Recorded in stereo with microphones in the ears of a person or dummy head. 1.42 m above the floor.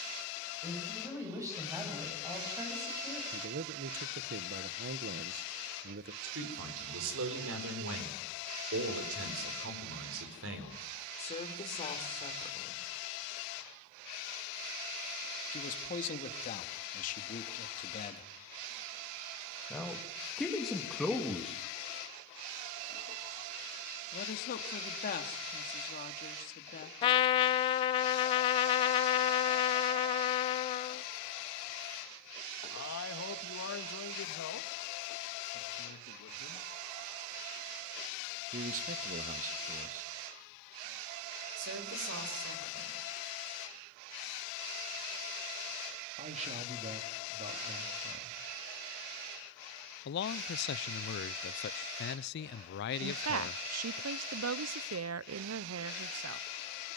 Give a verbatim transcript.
If you really wish to have it, I'll try to secure it. He deliberately took the pig by the hind legs and with a street fighting was slowly gathering weight. All attempts at compromise had failed. Serve the sauce separately. She was poisoned with doubt as she moved up to bed. Now, give me some clothes. Let us hope for the best, Missus Rogers, said Beth. I hope you are enjoying good health. The respectable house, of course. Serve the sauce separately. I shall be back about that time. A long procession emerged of such fantasy and variety in of fact, color. She placed the bogus affair in her hair herself.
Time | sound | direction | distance
0.6 | a woman speaking | 15° right (ahead or behind) | 9 m
3.3 | a man speaking | 55° right (ahead or behind) | 1.1 m
6.2 | a man speaking | 80° right | 5.5 m
11.2 | a woman speaking | 35° left (ahead or behind) | 4 m
15.5 | a man speaking | 40° left (ahead or behind) | 3 m
19.7 | a man speaking | centre (ahead or behind) | 2.5 m
24.1 | a woman speaking | 45° left (ahead or behind) | 2.5 m
27.0 | a trumpet | 30° left (ahead or behind) | 0.5 m
32.7 | a man speaking | 80° left | 2.5 m
38.5 | a man speaking | 45° right (ahead or behind) | 1.5 m
41.6 | a woman speaking | 80° right | 5 m
46.2 | a man speaking | 40° right (ahead or behind) | 3.5 m
50.0 | a man speaking | 55° left (ahead or behind) | 0.6 m
53.0 | a woman speaking | 80° right | 0.5 m